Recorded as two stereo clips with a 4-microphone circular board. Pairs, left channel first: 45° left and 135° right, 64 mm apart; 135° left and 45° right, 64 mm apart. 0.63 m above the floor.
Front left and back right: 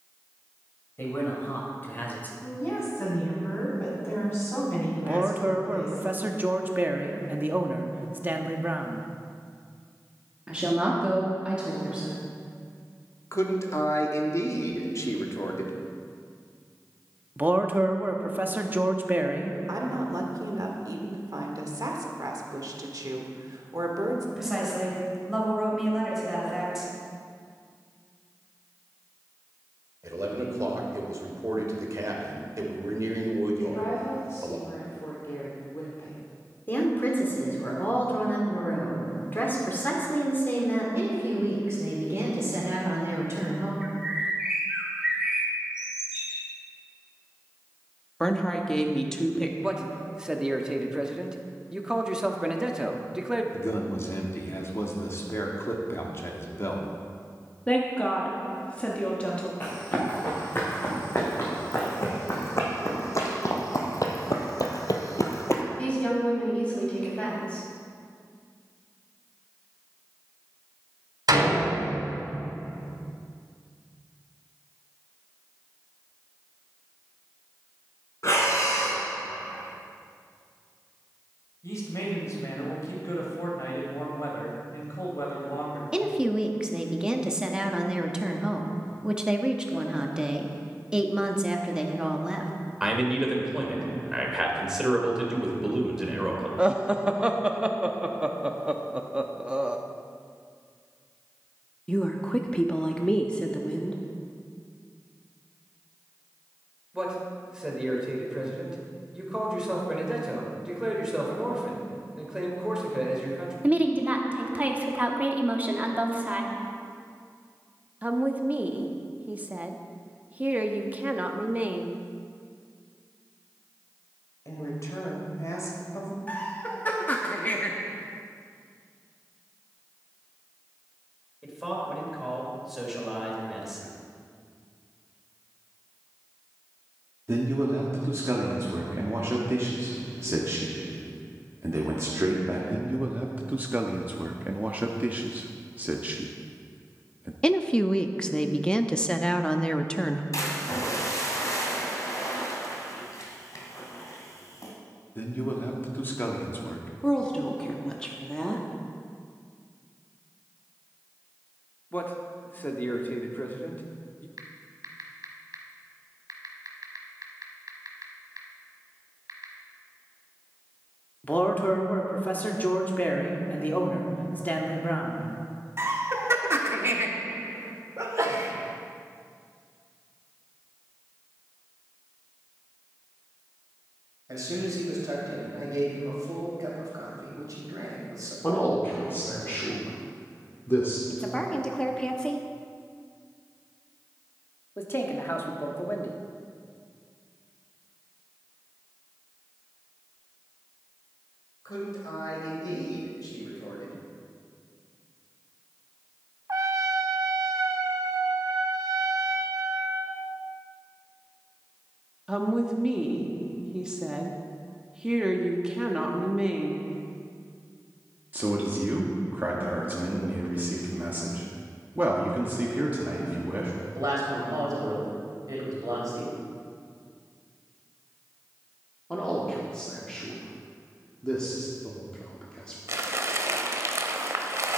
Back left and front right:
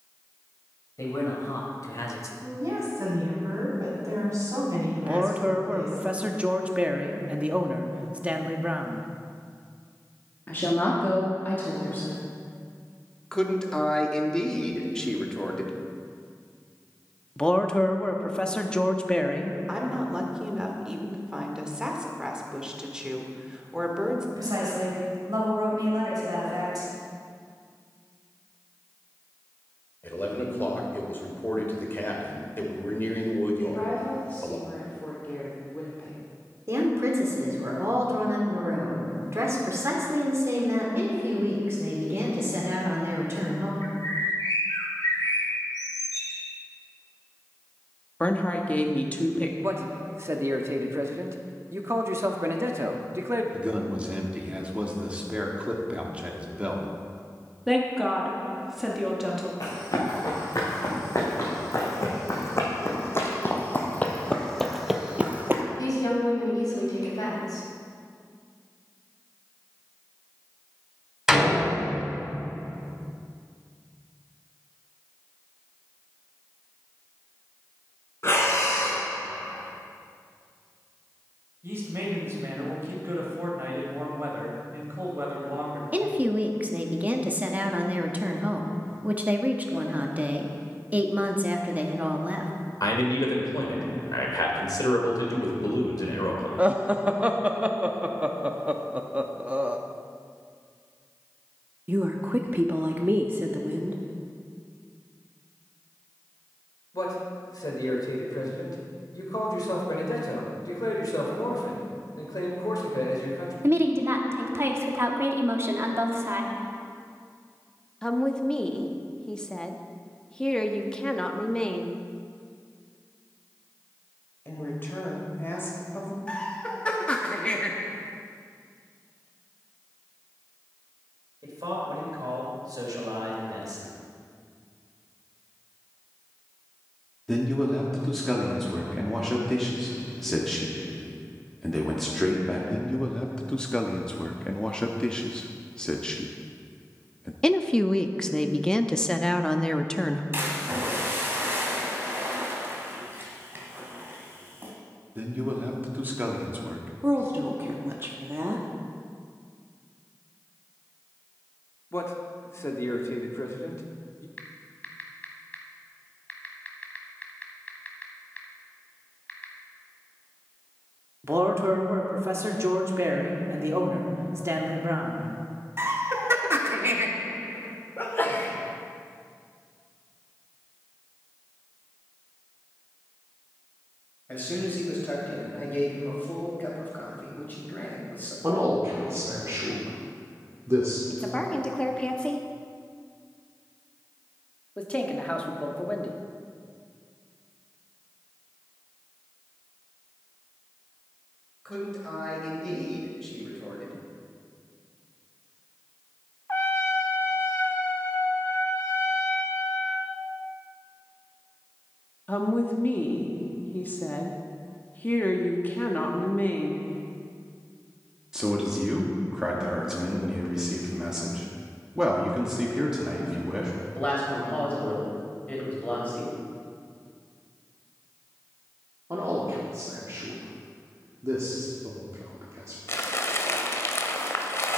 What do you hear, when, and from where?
1.0 s a man speaking: 95° left, 3 m; by 2.3 s 105° left, 1.9 m
2.4 s a woman speaking: 5° right, 4.5 m
5.0 s a man speaking: 100° right, 0.9 m
10.5 s a woman speaking: 160° left, 1.4 m
13.3 s a man speaking: 60° left, 1.2 m
17.4 s a man speaking: 165° right, 0.8 m
19.7 s a woman speaking: 120° right, 1.5 m
24.4 s a woman speaking: 50° right, 3.5 m
30.0 s a man speaking: 170° right, 1.9 m
33.6 s a woman speaking: 75° left, 1.3 m
36.7 s a woman speaking: 10° right, 2 m
41.0 s a woman speaking: 95° right, 2 m
43.8 s a bird: 145° left, 2 m
48.2 s a woman speaking: 110° left, 0.9 m
49.6 s a man speaking: 60° right, 0.9 m
53.5 s a man speaking: 20° left, 1.4 m
57.7 s a woman speaking: 35° left, 1.1 m
59.6 s running footsteps: 100° left, 5 m; by 65.6 s straight ahead, 1.1 m
65.8 s a woman speaking: 115° left, 3.5 m
71.3 s a door slam: 130° right, 3.5 m
78.2 s breathing: 85° left, 2.5 m
81.6 s a man speaking: 5° left, 2.5 m
85.9 s a woman speaking: 70° right, 0.9 m
92.8 s a man speaking: 145° left, 2 m
96.6 s laughter: 80° right, 0.6 m
101.9 s a woman speaking: 20° right, 0.6 m
106.9 s a man speaking: 145° left, 2.5 m
113.6 s a woman speaking: 80° right, 1.0 m
118.0 s a woman speaking: 165° right, 0.7 m
124.5 s a woman speaking: 80° left, 2.5 m
126.3 s laughter: 80° left, 0.8 m
131.4 s a man speaking: 50° right, 3 m
137.3 s a man speaking: 140° right, 1.2 m
142.7 s a man speaking: 165° right, 0.6 m
147.4 s a woman speaking: 80° left, 0.5 m
150.3 s a splash: 10° left, 2 m
155.2 s a man speaking: 5° left, 1.3 m
157.0 s a woman speaking: 25° right, 0.9 m
161.9 s a man speaking: 100° left, 1.1 m
164.4 s typing on a keyboard: 160° right, 1.3 m
171.2 s a man speaking: 10° right, 1.3 m
175.8 s laughter: 90° right, 1.1 m
178.0 s a sneeze: 170° right, 1.6 m
184.3 s a man speaking: 165° right, 3.5 m
188.4 s a man speaking: 5° right, 1.6 m
191.1 s a woman speaking: 95° left, 0.9 m
194.8 s a man speaking: 70° left, 1.1 m
201.7 s a man speaking: 50° left, 3.5 m
206.5 s a trumpet: 170° right, 0.7 m
212.3 s a woman speaking: 155° left, 0.9 m
218.3 s a man speaking: 115° right, 1.2 m
223.9 s a woman speaking: 160° right, 4 m
229.1 s a man speaking: 30° right, 1.4 m
232.9 s crumpling: 175° right, 0.9 m